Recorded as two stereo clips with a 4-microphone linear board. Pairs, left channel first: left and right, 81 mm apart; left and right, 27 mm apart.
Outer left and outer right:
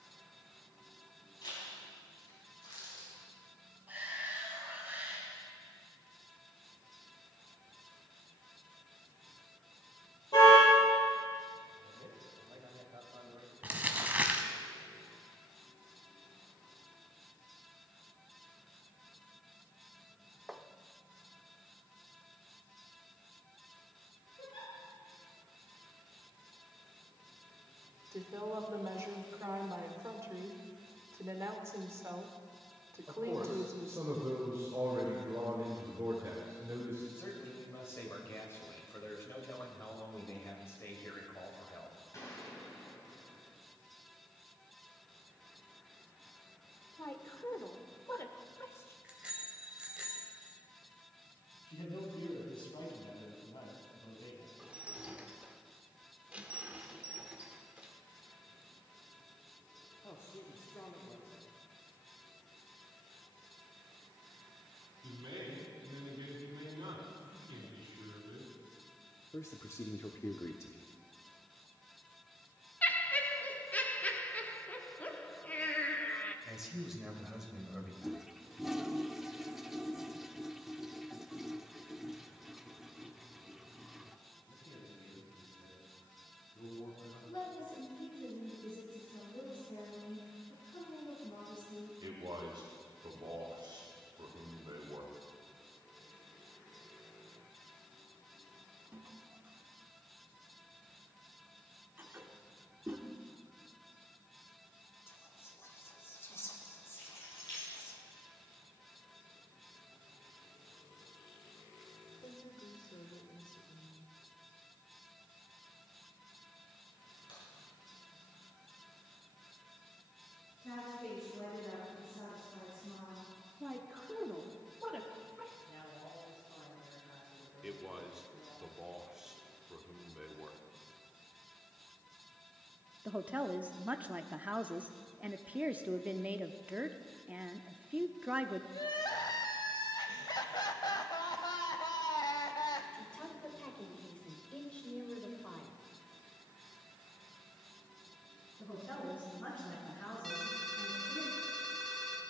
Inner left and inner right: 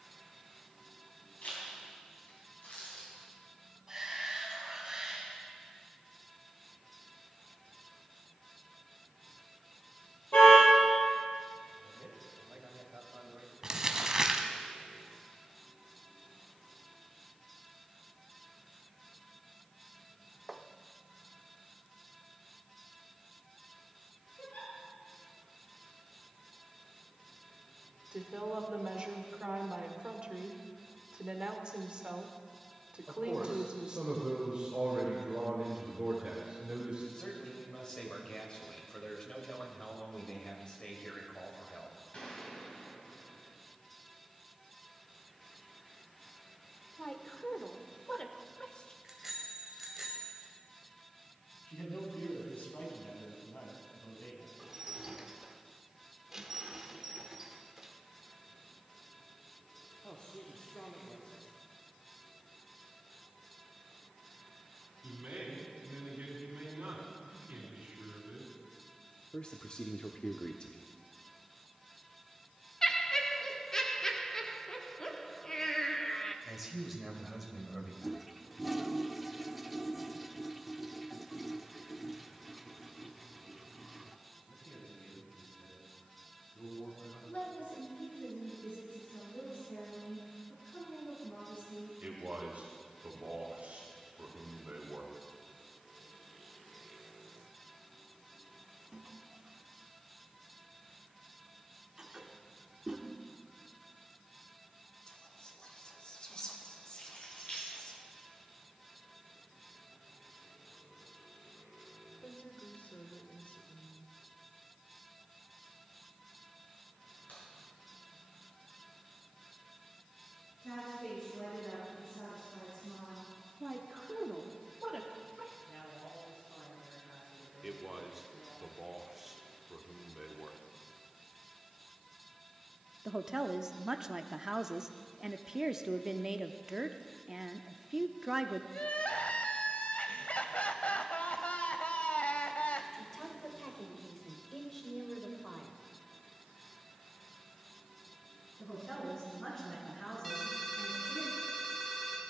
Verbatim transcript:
To fill up the measure of crime by effrontery, to denounce himself, to Of cling course, to his... some of those already drawn into the vortex noticed. Certainly, we must save our gasoline, for there is no telling how long we may have to stay here and call for help. Why, Colonel, what a question! She had no fear of his striking at her tonight at Bodega. How sweet and strong it was. You may, and then again you may not. You can't be sure of it. First, the preceding torpedo greets you. As he was now the husband of a... Let us indeed renew visits in a little ceremony of covenant modesty. It was the boss for whom they worked. Dad's face lighted up with a satisfied smile. Why, Colonel, what a question! Now all is fine, America. It was the boss for whom they worked. The hotel is much like the houses and appears to have been made of dirt and a few drywood. She tucked the packing case an inch nearer the fire. The hotel is much like the houses and appears...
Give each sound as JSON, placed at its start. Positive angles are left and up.
{"t": 1.4, "sound": "a zipper", "side_deg": 65, "distance_m": 5.0}
{"t": 3.9, "sound": "a shout", "side_deg": -20, "distance_m": 4.0}
{"t": 10.3, "sound": "a car horn", "side_deg": 60, "distance_m": 6.5}
{"t": 11.8, "sound": "a man speaking", "side_deg": -55, "distance_m": 3.0}
{"t": 13.6, "sound": "crumpling", "side_deg": -20, "distance_m": 1.2}
{"t": 20.5, "sound": "tapping", "side_deg": -10, "distance_m": 0.6}
{"t": 24.4, "sound": "a giggle", "side_deg": 80, "distance_m": 4.5}
{"t": 28.1, "sound": "a woman speaking", "side_deg": -35, "distance_m": 1.7}
{"t": 33.1, "sound": "a man speaking", "side_deg": -35, "distance_m": 2.5}
{"t": 37.1, "sound": "a man speaking", "side_deg": 30, "distance_m": 3.0}
{"t": 42.1, "sound": "a gunshot", "side_deg": 40, "distance_m": 4.0}
{"t": 47.0, "sound": "a woman speaking", "side_deg": 35, "distance_m": 1.3}
{"t": 49.0, "sound": "a bicycle bell", "side_deg": -15, "distance_m": 2.0}
{"t": 51.7, "sound": "a man speaking", "side_deg": 70, "distance_m": 3.5}
{"t": 54.6, "sound": "dishes clattering", "side_deg": -15, "distance_m": 1.0}
{"t": 60.0, "sound": "a man speaking", "side_deg": 35, "distance_m": 1.2}
{"t": 65.0, "sound": "a man speaking", "side_deg": -80, "distance_m": 4.0}
{"t": 69.3, "sound": "a man speaking", "side_deg": 35, "distance_m": 0.7}
{"t": 72.8, "sound": "laughter", "side_deg": 20, "distance_m": 0.8}
{"t": 76.5, "sound": "a man speaking", "side_deg": -5, "distance_m": 1.9}
{"t": 78.0, "sound": "a toilet flushing", "side_deg": -5, "distance_m": 0.5}
{"t": 84.5, "sound": "a man speaking", "side_deg": 60, "distance_m": 5.5}
{"t": 87.3, "sound": "a woman speaking", "side_deg": 65, "distance_m": 6.5}
{"t": 92.0, "sound": "a man speaking", "side_deg": -65, "distance_m": 3.5}
{"t": 98.9, "sound": "a toilet flushing", "side_deg": -25, "distance_m": 1.2}
{"t": 105.1, "sound": "whispering", "side_deg": 30, "distance_m": 1.6}
{"t": 107.0, "sound": "keys jangling", "side_deg": 60, "distance_m": 5.5}
{"t": 112.2, "sound": "a woman speaking", "side_deg": 65, "distance_m": 1.6}
{"t": 117.3, "sound": "a crack", "side_deg": 70, "distance_m": 6.0}
{"t": 120.6, "sound": "a woman speaking", "side_deg": 40, "distance_m": 6.5}
{"t": 123.6, "sound": "a woman speaking", "side_deg": -5, "distance_m": 1.0}
{"t": 125.7, "sound": "a woman speaking", "side_deg": 70, "distance_m": 6.0}
{"t": 127.6, "sound": "a man speaking", "side_deg": -5, "distance_m": 1.4}
{"t": 133.1, "sound": "a woman speaking", "side_deg": -20, "distance_m": 0.6}
{"t": 138.7, "sound": "crying", "side_deg": 60, "distance_m": 0.7}
{"t": 142.9, "sound": "a woman speaking", "side_deg": 15, "distance_m": 2.0}
{"t": 148.6, "sound": "a woman speaking", "side_deg": 25, "distance_m": 5.5}
{"t": 150.2, "sound": "a ringtone", "side_deg": 5, "distance_m": 2.0}